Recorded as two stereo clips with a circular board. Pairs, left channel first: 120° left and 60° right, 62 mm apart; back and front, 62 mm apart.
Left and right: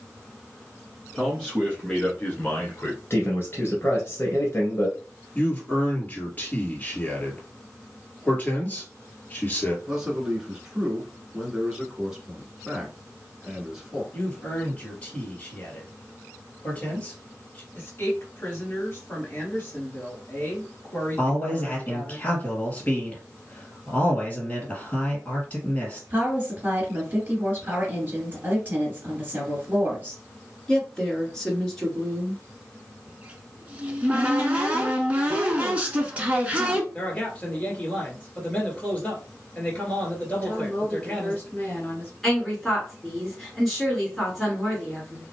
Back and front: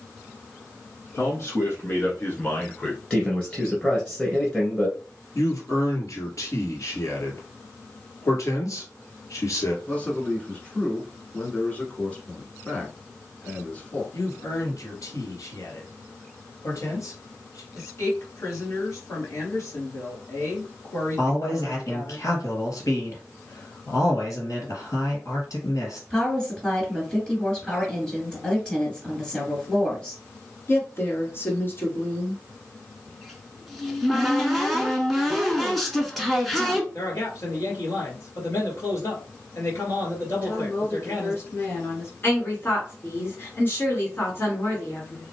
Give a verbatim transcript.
Tom Swift made up his mind quick. Stephen was too surprised to say anything, but... You've earned your tea, she added. Hortense, she said. Thus a belief is true when there is a corresponding fact, and is false. You've earned your tea, she added. Hortense? Escaped prisoners from Andersonville, eh? Queried always at incalculable speed. Always amid the high Arctic mist. Power was supplied from a fifty horsepower engine to other tenants on the several floors. Get there, said Mister Bloom. My stiff tight. There are gaps in the Yankee lines, but the men have closed up, and they come on at the double quick with their cannons. Man on his angry thoughts these, and surely thoughts unworthy of him.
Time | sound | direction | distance
1.1 | a man speaking | 160° right | 1.4 m
3.1 | a man speaking | 120° left | 1.5 m
5.3 | a man speaking | 175° left | 2 m
9.8 | a man speaking | 130° right | 1.7 m
14.1 | a man speaking | 175° right | 2.5 m
17.8 | a woman speaking | 160° left | 2.5 m
21.2 | a man speaking | straight behind | 2.5 m
26.1 | a woman speaking | 105° right | 2.0 m
30.7 | a woman speaking | 165° right | 1.9 m
33.1 | a cupboard door | 90° right | 0.9 m
36.9 | a man speaking | straight behind | 2.5 m
40.3 | a woman speaking | 170° left | 1.9 m
42.2 | a woman speaking | 155° right | 2 m